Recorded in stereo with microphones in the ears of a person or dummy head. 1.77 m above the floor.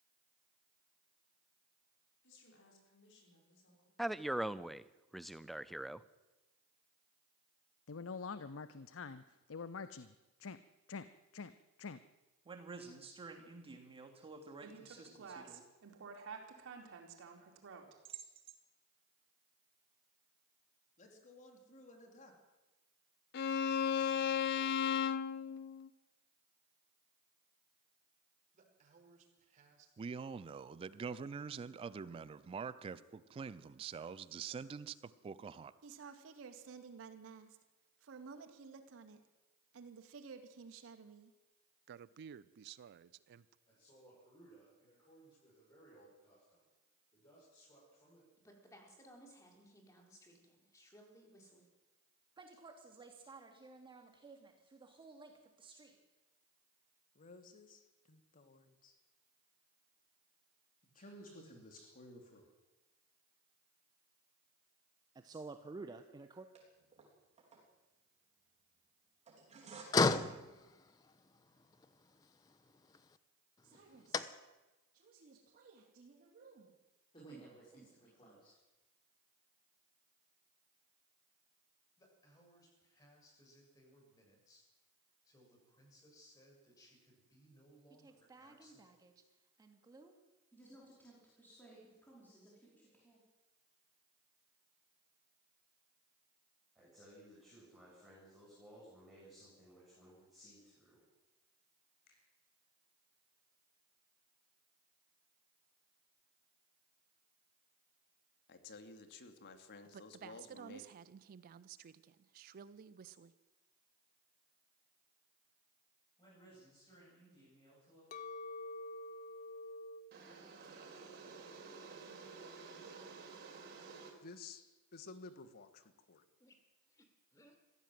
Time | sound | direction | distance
2.2 | a woman speaking | 70° left (ahead or behind) | 6 m
4.0 | a man speaking | centre (ahead or behind) | 0.5 m
7.9 | a man speaking | 80° left | 0.6 m
12.4 | a man speaking | 25° right (ahead or behind) | 3 m
14.6 | a woman speaking | 75° right (ahead or behind) | 4 m
18.1 | keys jangling | 30° right (ahead or behind) | 1.3 m
21.0 | a man speaking | 45° left (ahead or behind) | 4 m
23.3 | a violin | 60° left (ahead or behind) | 0.8 m
28.5 | a man speaking | 45° right (ahead or behind) | 5 m
30.0 | a man speaking | 30° right (ahead or behind) | 0.9 m
35.8 | a woman speaking | 80° right | 2.5 m
41.9 | a man speaking | 60° right (ahead or behind) | 0.8 m
43.7 | a man speaking | 25° left (ahead or behind) | 8 m
48.4 | a woman speaking | 15° left (ahead or behind) | 5 m
52.4 | a woman speaking | 25° right (ahead or behind) | 3.5 m
57.1 | a woman speaking | 45° left (ahead or behind) | 2 m
60.8 | a man speaking | 50° left (ahead or behind) | 3 m
65.2 | a man speaking | 20° right (ahead or behind) | 1.2 m
66.5 | a toilet flushing | 35° right (ahead or behind) | 3.5 m
69.9 | a door slam | 25° left (ahead or behind) | 1.0 m
73.6 | a woman speaking | 50° right (ahead or behind) | 3.5 m
77.1 | a woman speaking | 30° left (ahead or behind) | 6 m
82.0 | a man speaking | 20° left (ahead or behind) | 7 m
87.9 | a woman speaking | 20° right (ahead or behind) | 3 m
90.5 | a woman speaking | 10° left (ahead or behind) | 5 m
96.8 | a man speaking | centre (ahead or behind) | 9 m
102.1 | a finger snap | 65° left (ahead or behind) | 7 m
108.5 | a man speaking | 65° left (ahead or behind) | 2.5 m
109.8 | a woman speaking | 50° right (ahead or behind) | 1.1 m
116.2 | a man speaking | 25° left (ahead or behind) | 9 m
118.1 | a clink | 50° left (ahead or behind) | 1.4 m
120.1 | boiling | 55° right (ahead or behind) | 5.5 m
124.2 | a man speaking | 55° left (ahead or behind) | 1.6 m
126.4 | a squeak | 20° left (ahead or behind) | 2.5 m